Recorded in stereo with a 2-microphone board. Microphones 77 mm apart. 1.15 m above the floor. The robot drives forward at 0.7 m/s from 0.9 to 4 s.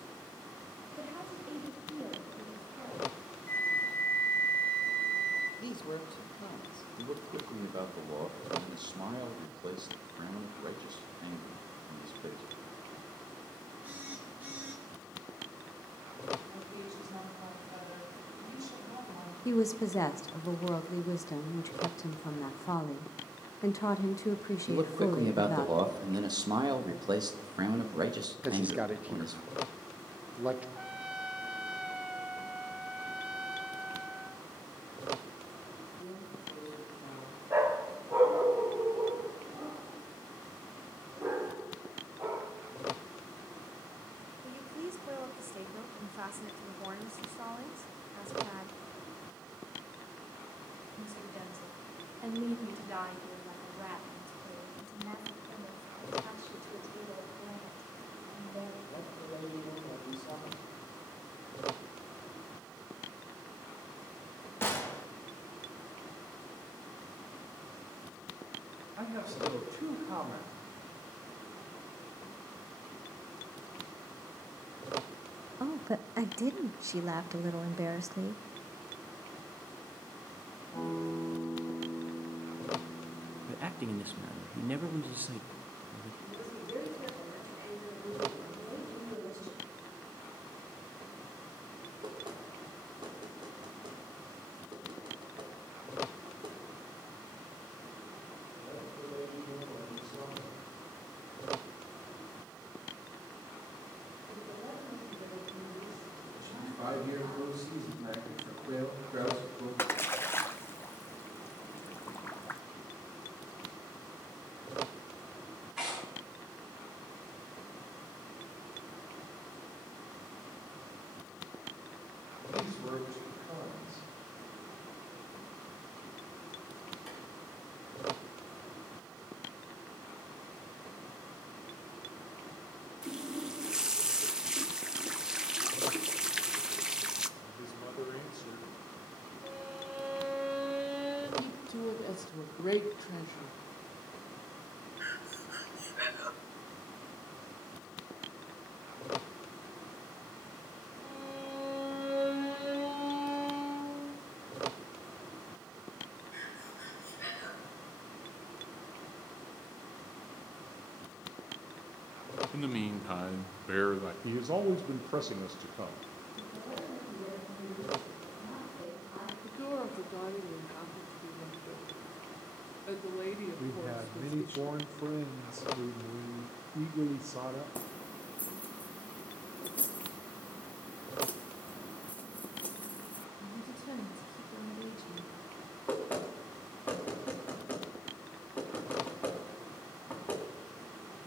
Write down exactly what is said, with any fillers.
But how does Amy feel with his head? These were ups and downs. He looked quickly about the loft, and his smile replaced the frown of righteous anger on his face. He was possessed of a worldly wisdom which kept him from that folly, and taught him to appreciate fully. He looked quickly about the loft, and then a smile replaced the frown of righteous anger. He's got it here. Like. Will you please coil up the stake rope and fasten it to the horn, Mister Stallings? Asked Tad. Mister Denzil, and leave me to die here like a rat in its hole, and to massive criminals and attach you to a table of granite, and then let the lady know what we saw. I have still two comments. Oh, but I didn't, she laughed a little embarrassedly. Acting in this manner, he never loses sight. Five-year close season record for quail, grouse, goat. As to a great treasure. In the meantime, bear that he has always been pressing us to come. The door of the dining room happened to be left open. And the lady, of we course, had many foreign friends whom we eagerly sought out. I'm determined to keep your engagement.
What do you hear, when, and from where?
1.0 s a woman speaking: 30° right (ahead or behind), 1.7 m; by 3.1 s 15° right (ahead or behind), 3 m
3.5 s a flute: 25° left (ahead or behind), 0.7 m; by 5.5 s 20° left (ahead or behind), 1.1 m
5.6 s a man speaking: 85° left, 1.0 m
7.0 s a man speaking: 75° right (ahead or behind), 1.2 m
13.8 s a phone buzzing: 25° right (ahead or behind), 2 m
16.5 s a woman speaking: 55° right (ahead or behind), 6 m
19.4 s a woman speaking: 45° left (ahead or behind), 0.7 m
24.7 s a man speaking: 65° right (ahead or behind), 1.1 m
28.4 s a man speaking: 20° right (ahead or behind), 0.8 m
30.8 s a trumpet: 10° right (ahead or behind), 0.6 m
36.0 s a drawer: 75° left (ahead or behind), 3 m
37.5 s a dog barking: 35° right (ahead or behind), 1.8 m
44.4 s a woman speaking: 30° right (ahead or behind), 1.0 m
51.0 s a woman speaking: 30° right (ahead or behind), 1.8 m
54.8 s a woman speaking: 35° right (ahead or behind), 2.5 m
58.8 s a man speaking: 80° left, 4 m
64.6 s a gunshot: 30° left (ahead or behind), 1.6 m
69.0 s a man speaking: 50° right (ahead or behind), 1.8 m
75.6 s a woman speaking: 40° right (ahead or behind), 0.5 m
80.7 s a guitar: 50° left (ahead or behind), 4.5 m
83.5 s a man speaking: 25° right (ahead or behind), 0.6 m
86.2 s a woman speaking: 40° right (ahead or behind), 8.5 m
92.0 s knocking: 85° right, 2 m
98.6 s a man speaking: 5° left (ahead or behind), 9.5 m
104.3 s a woman speaking: 60° right (ahead or behind), 6 m
106.3 s a man speaking: 55° right (ahead or behind), 6 m
109.8 s a splash: 30° left (ahead or behind), 0.8 m
115.8 s tearing paper: 5° right (ahead or behind), 9 m
122.5 s a man speaking: 40° right (ahead or behind), 6.5 m
127.1 s a clap: centre (ahead or behind), 7.5 m
133.0 s a running tap: 10° right (ahead or behind), 0.5 m
137.4 s a man speaking: 65° left (ahead or behind), 1.5 m
139.4 s a violin: 15° right (ahead or behind), 1.1 m
141.4 s a woman speaking: 55° left (ahead or behind), 1.0 m
145.0 s breathing: 30° right (ahead or behind), 0.6 m
151.0 s a violin: 10° right (ahead or behind), 6.5 m
156.3 s breathing: 35° left (ahead or behind), 3.5 m
162.5 s a man speaking: centre (ahead or behind), 0.6 m
164.2 s a man speaking: 60° right (ahead or behind), 0.6 m
166.3 s a woman speaking: 35° right (ahead or behind), 9.5 m
169.4 s a woman speaking: 30° left (ahead or behind), 1.4 m
173.6 s a man speaking: 40° right (ahead or behind), 0.6 m
177.8 s keys jangling: 20° left (ahead or behind), 0.6 m
183.4 s a woman speaking: 75° left (ahead or behind), 1.5 m
185.9 s knocking: 25° left (ahead or behind), 2 m